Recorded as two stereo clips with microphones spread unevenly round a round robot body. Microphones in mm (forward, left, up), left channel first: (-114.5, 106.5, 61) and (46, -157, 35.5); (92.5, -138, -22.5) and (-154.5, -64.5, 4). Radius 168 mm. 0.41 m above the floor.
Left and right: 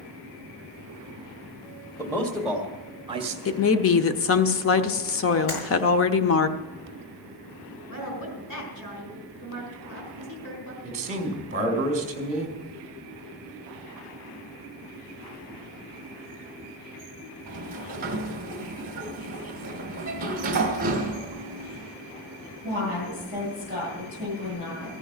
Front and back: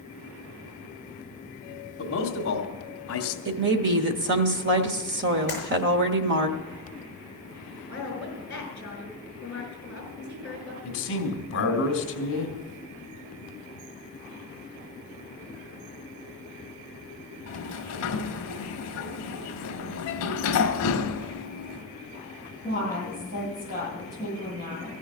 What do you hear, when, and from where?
2.0 s a man speaking: 40° left, 1.8 m; by 3.4 s 5° left, 1.8 m
3.5 s a woman speaking: 140° left, 1.0 m
5.5 s a clap: 80° left, 4.5 m
7.9 s a woman speaking: 80° left, 5 m
10.8 s a man speaking: straight ahead, 2 m
17.5 s a sliding door: straight ahead, 1.6 m
22.6 s a woman speaking: 95° left, 9 m